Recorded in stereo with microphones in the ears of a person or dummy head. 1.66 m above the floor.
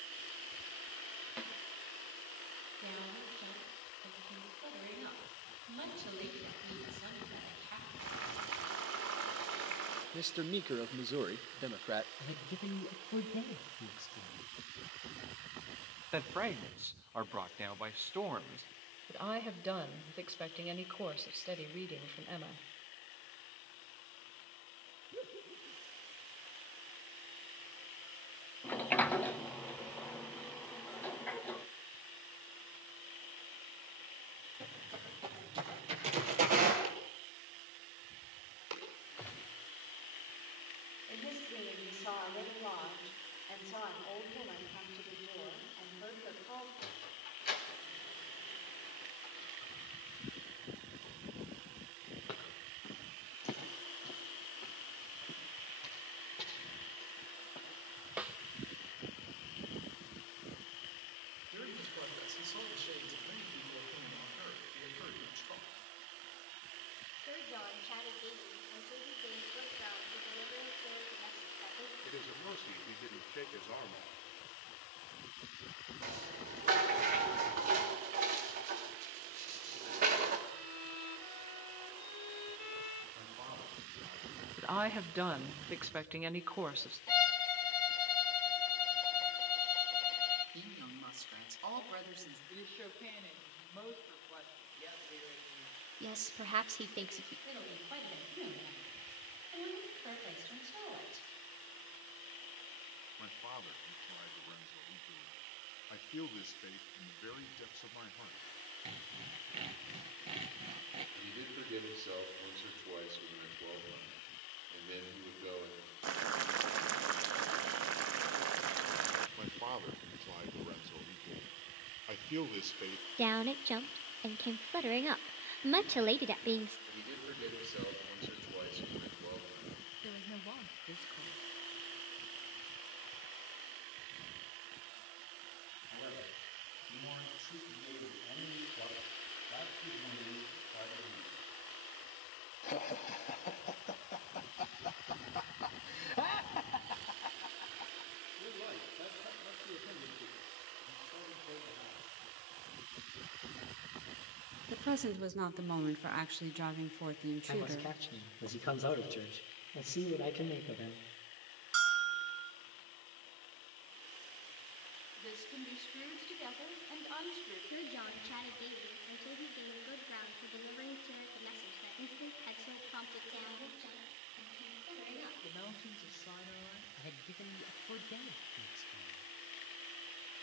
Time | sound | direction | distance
1.4 | a snare drum | centre (ahead or behind) | 2.5 m
2.8 | a woman speaking | 50° right (ahead or behind) | 9.5 m
8.0 | boiling | 80° right | 4.5 m
10.1 | a man speaking | 20° right (ahead or behind) | 0.6 m
12.2 | a man speaking | 75° left (ahead or behind) | 1.5 m
16.1 | a man speaking | 10° right (ahead or behind) | 0.8 m
19.1 | a woman speaking | 10° right (ahead or behind) | 1.2 m
25.1 | laughter | 20° right (ahead or behind) | 1.7 m
28.6 | a sliding door | 10° left (ahead or behind) | 0.6 m
34.6 | footsteps | 10° right (ahead or behind) | 4 m
36.8 | chopping | 75° right (ahead or behind) | 6.5 m
39.2 | a gunshot | 10° left (ahead or behind) | 1.3 m
41.1 | a woman speaking | 30° left (ahead or behind) | 8 m
46.8 | a sliding door | 45° left (ahead or behind) | 1.7 m
52.3 | footsteps | 35° left (ahead or behind) | 3.5 m
58.2 | a snare drum | 5° right (ahead or behind) | 0.6 m
61.5 | a man speaking | 60° right (ahead or behind) | 6 m
67.3 | a woman speaking | 15° left (ahead or behind) | 5.5 m
72.0 | a man speaking | 65° left (ahead or behind) | 2.5 m
76.0 | a rattle | 40° right (ahead or behind) | 4 m
80.5 | a violin | 85° left | 3.5 m
83.2 | a man speaking | 30° right (ahead or behind) | 6.5 m
84.6 | a woman speaking | 5° right (ahead or behind) | 0.9 m
87.1 | a violin | 25° left (ahead or behind) | 0.9 m
90.5 | a woman speaking | 65° right (ahead or behind) | 4 m
92.5 | a woman speaking | 10° left (ahead or behind) | 3.5 m
96.0 | a woman speaking | 30° right (ahead or behind) | 1.3 m
97.5 | a woman speaking | 20° right (ahead or behind) | 10 m
103.2 | a man speaking | 80° left | 1.3 m
108.8 | sawing | 30° right (ahead or behind) | 1.2 m
111.2 | a man speaking | 35° right (ahead or behind) | 5.5 m
116.0 | boiling | 75° right (ahead or behind) | 0.5 m
119.4 | a man speaking | 35° right (ahead or behind) | 1.2 m
123.2 | a woman speaking | 15° right (ahead or behind) | 0.7 m
126.9 | a man speaking | 60° right (ahead or behind) | 5.5 m
130.0 | a woman speaking | 60° left (ahead or behind) | 1.0 m
135.9 | a man speaking | 75° right (ahead or behind) | 9.5 m
137.7 | a man speaking | 30° left (ahead or behind) | 10 m
142.6 | laughter | 45° left (ahead or behind) | 1.1 m
148.4 | a man speaking | 40° right (ahead or behind) | 4 m
154.7 | a woman speaking | 55° right (ahead or behind) | 1.1 m
157.5 | a man speaking | 75° left (ahead or behind) | 2.5 m
161.7 | a bell | 70° right (ahead or behind) | 4 m
165.2 | a woman speaking | centre (ahead or behind) | 4.5 m
167.7 | a woman speaking | 75° left (ahead or behind) | 3 m
173.3 | a woman speaking | 45° right (ahead or behind) | 9.5 m
175.4 | a woman speaking | 35° left (ahead or behind) | 3 m
177.0 | a man speaking | 50° left (ahead or behind) | 1.1 m